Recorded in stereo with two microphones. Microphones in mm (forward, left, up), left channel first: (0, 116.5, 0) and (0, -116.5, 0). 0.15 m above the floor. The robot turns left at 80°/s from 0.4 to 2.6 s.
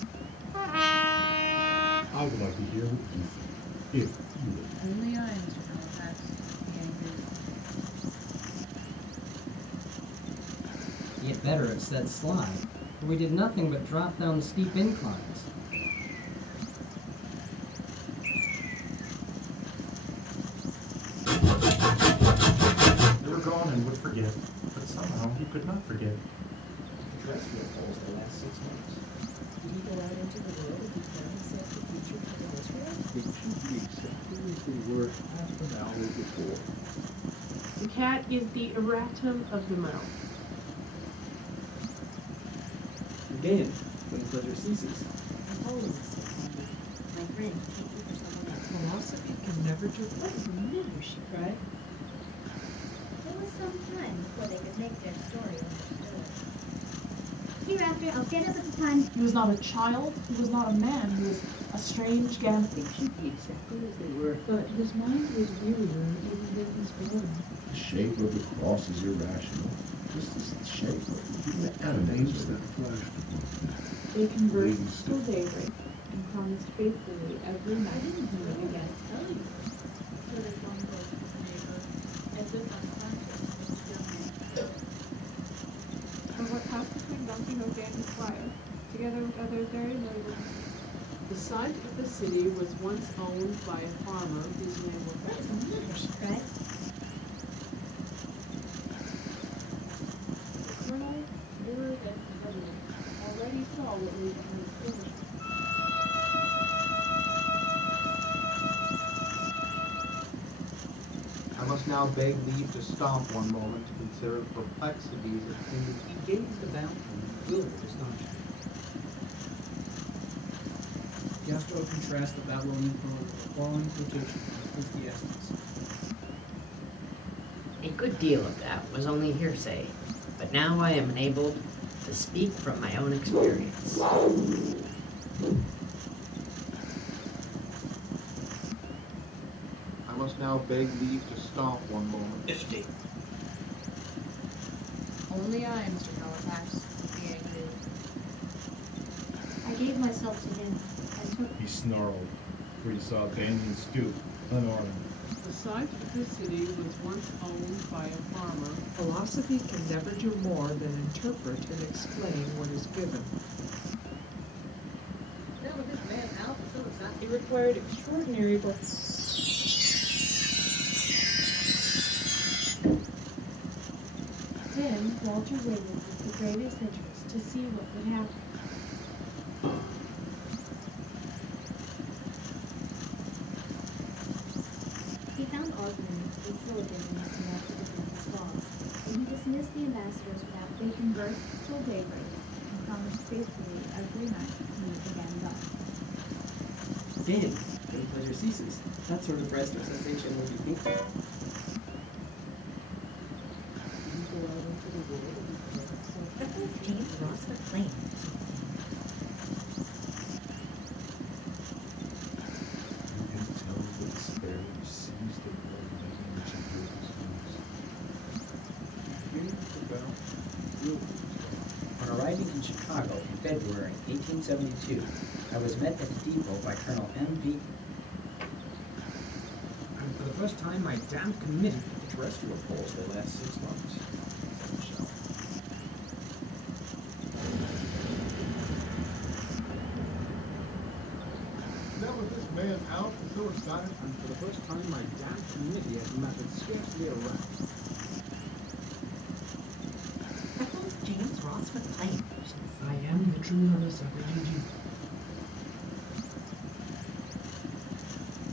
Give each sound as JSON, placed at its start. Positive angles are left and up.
{"t": 0.5, "sound": "a trumpet", "azimuth_deg": -155, "distance_m": 0.6}
{"t": 2.1, "sound": "a man speaking", "side_deg": 25, "distance_m": 3.0}
{"t": 4.8, "sound": "a woman speaking", "side_deg": 50, "distance_m": 2.0}
{"t": 11.2, "sound": "a man speaking", "side_deg": 20, "distance_m": 1.5}
{"t": 15.7, "sound": "a bird", "side_deg": 25, "distance_m": 1.8}
{"t": 21.3, "sound": "sawing", "side_deg": 55, "distance_m": 2.5}
{"t": 23.2, "sound": "a man speaking", "side_deg": -15, "distance_m": 1.7}
{"t": 27.0, "sound": "a man speaking", "side_deg": 30, "distance_m": 2.5}
{"t": 29.6, "sound": "a woman speaking", "side_deg": 45, "distance_m": 2.0}
{"t": 33.1, "sound": "a man speaking", "side_deg": 60, "distance_m": 2.5}
{"t": 37.8, "sound": "a woman speaking", "side_deg": -15, "distance_m": 1.0}
{"t": 43.3, "sound": "a man speaking", "side_deg": 10, "distance_m": 1.6}
{"t": 45.5, "sound": "a woman speaking", "side_deg": 50, "distance_m": 2.0}
{"t": 48.7, "sound": "a woman speaking", "side_deg": 40, "distance_m": 1.3}
{"t": 50.2, "sound": "a woman speaking", "side_deg": 45, "distance_m": 3.0}
{"t": 53.2, "sound": "a woman speaking", "side_deg": 45, "distance_m": 2.5}
{"t": 57.7, "sound": "a woman speaking", "side_deg": -40, "distance_m": 1.8}
{"t": 59.1, "sound": "a woman speaking", "side_deg": -15, "distance_m": 1.1}
{"t": 62.8, "sound": "a man speaking", "side_deg": 15, "distance_m": 1.5}
{"t": 64.5, "sound": "a woman speaking", "side_deg": 50, "distance_m": 2.5}
{"t": 67.7, "sound": "a man speaking", "side_deg": -35, "distance_m": 2.0}
{"t": 71.9, "sound": "a man speaking", "side_deg": 60, "distance_m": 2.5}
{"t": 74.1, "sound": "a woman speaking", "side_deg": -30, "distance_m": 1.3}
{"t": 77.9, "sound": "a woman speaking", "side_deg": 45, "distance_m": 2.0}
{"t": 84.6, "sound": "a cowbell", "side_deg": 60, "distance_m": 3.0}
{"t": 86.4, "sound": "a woman speaking", "side_deg": -5, "distance_m": 1.1}
{"t": 91.3, "sound": "a woman speaking", "side_deg": 15, "distance_m": 1.1}
{"t": 95.2, "sound": "a woman speaking", "side_deg": 30, "distance_m": 2.5}
{"t": 100.7, "sound": "a woman speaking", "side_deg": 35, "distance_m": 2.0}
{"t": 105.4, "sound": "a violin", "side_deg": 10, "distance_m": 0.9}
{"t": 111.6, "sound": "a man speaking", "side_deg": 20, "distance_m": 1.1}
{"t": 116.1, "sound": "a man speaking", "side_deg": -30, "distance_m": 1.4}
{"t": 121.5, "sound": "a man speaking", "side_deg": 40, "distance_m": 2.5}
{"t": 127.8, "sound": "a man speaking", "side_deg": 5, "distance_m": 1.5}
{"t": 133.2, "sound": "a whoosh", "side_deg": 20, "distance_m": 0.9}
{"t": 140.1, "sound": "a man speaking", "side_deg": -25, "distance_m": 1.0}
{"t": 142.5, "sound": "a man speaking", "side_deg": 25, "distance_m": 1.1}
{"t": 145.3, "sound": "a woman speaking", "side_deg": 0, "distance_m": 1.3}
{"t": 149.6, "sound": "a woman speaking", "side_deg": -5, "distance_m": 1.6}
{"t": 151.6, "sound": "a man speaking", "side_deg": 40, "distance_m": 3.5}
{"t": 155.4, "sound": "a woman speaking", "side_deg": -5, "distance_m": 1.2}
{"t": 159.0, "sound": "a woman speaking", "side_deg": 15, "distance_m": 1.3}
{"t": 165.6, "sound": "a man speaking", "side_deg": 55, "distance_m": 3.0}
{"t": 167.2, "sound": "a woman speaking", "side_deg": 50, "distance_m": 3.5}
{"t": 168.8, "sound": "a chime", "side_deg": 75, "distance_m": 3.0}
{"t": 172.8, "sound": "knocking", "side_deg": 45, "distance_m": 1.9}
{"t": 174.7, "sound": "a woman speaking", "side_deg": -35, "distance_m": 1.9}
{"t": 179.6, "sound": "a piano", "side_deg": 80, "distance_m": 0.6}
{"t": 185.4, "sound": "a woman speaking", "side_deg": 30, "distance_m": 2.0}
{"t": 190.8, "sound": "a woman speaking", "side_deg": -10, "distance_m": 1.4}
{"t": 197.2, "sound": "a man speaking", "side_deg": 55, "distance_m": 3.0}
{"t": 200.8, "sound": "a piano", "side_deg": -65, "distance_m": 0.7}
{"t": 204.0, "sound": "a woman speaking", "side_deg": 55, "distance_m": 2.5}
{"t": 206.4, "sound": "a woman speaking", "side_deg": -30, "distance_m": 1.7}
{"t": 213.1, "sound": "a man speaking", "side_deg": 50, "distance_m": 2.5}
{"t": 219.1, "sound": "a man speaking", "side_deg": 45, "distance_m": 3.0}
{"t": 222.0, "sound": "a man speaking", "side_deg": 50, "distance_m": 3.0}
{"t": 228.4, "sound": "a drawer", "side_deg": 30, "distance_m": 1.6}
{"t": 230.0, "sound": "a man speaking", "side_deg": 50, "distance_m": 2.0}
{"t": 231.9, "sound": "a man speaking", "side_deg": -25, "distance_m": 1.4}
{"t": 237.3, "sound": "an explosion", "side_deg": -65, "distance_m": 1.1}
{"t": 242.0, "sound": "a man speaking", "side_deg": 55, "distance_m": 3.5}
{"t": 244.0, "sound": "a man speaking", "side_deg": -15, "distance_m": 1.4}
{"t": 250.6, "sound": "a woman speaking", "side_deg": -20, "distance_m": 1.1}
{"t": 252.8, "sound": "a woman speaking", "side_deg": -40, "distance_m": 2.0}